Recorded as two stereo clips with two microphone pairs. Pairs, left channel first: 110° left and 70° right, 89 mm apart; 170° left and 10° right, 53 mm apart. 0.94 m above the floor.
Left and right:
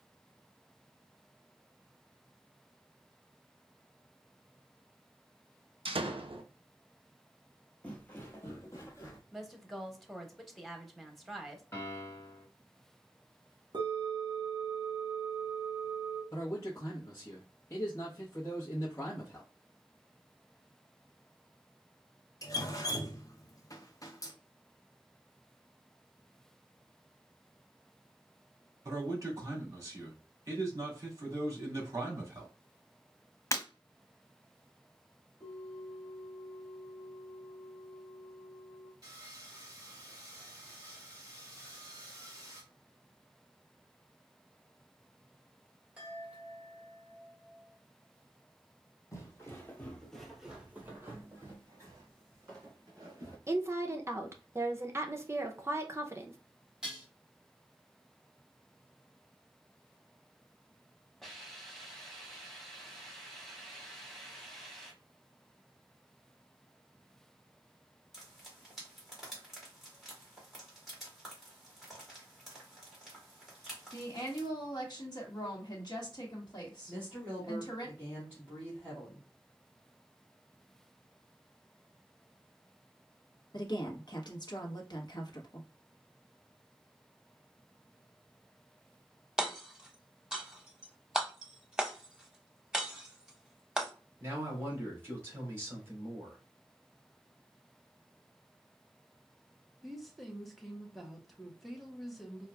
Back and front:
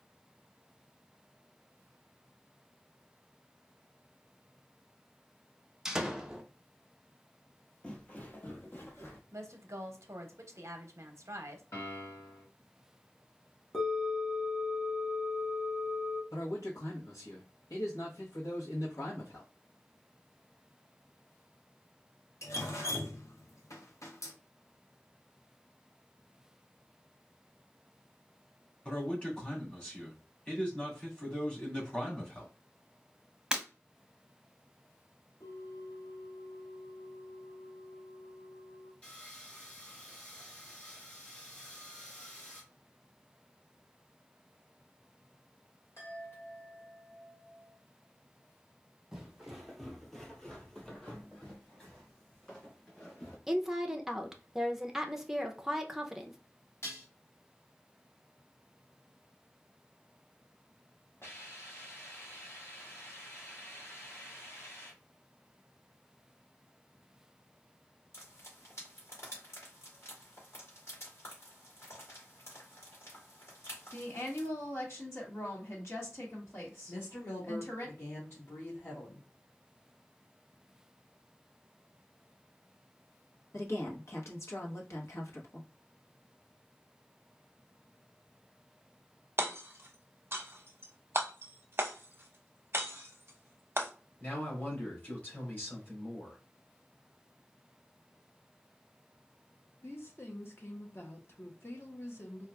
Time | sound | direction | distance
5.8 | a door slam | 90° right | 0.5 m
7.8 | footsteps | 150° left | 1.0 m
9.3 | a woman speaking | 20° left | 0.7 m
11.7 | a piano | 165° left | 1.6 m
13.7 | a bell | 110° right | 1.4 m
16.3 | a man speaking | 165° left | 1.0 m
22.4 | dripping | 160° left | 0.7 m
28.9 | a man speaking | 125° right | 2 m
33.5 | breaking glass | 60° left | 1.0 m
35.4 | a bell | 135° right | 2.5 m
39.0 | sawing | 125° right | 3 m
46.0 | a chime | 150° right | 1.6 m
49.1 | footsteps | 70° left | 1.2 m
53.5 | a woman speaking | 90° right | 0.5 m
56.8 | dishes clattering | 155° right | 1.6 m
61.2 | a hiss | 165° right | 1.2 m
68.1 | frying | 160° right | 2.0 m
73.9 | a woman speaking | 145° left | 1.5 m
76.9 | a woman speaking | 145° right | 1.9 m
83.5 | a woman speaking | 145° left | 1.0 m
89.4 | hammering | 10° left | 0.8 m
94.2 | a man speaking | 135° right | 2.5 m
99.8 | a woman speaking | 165° right | 1.0 m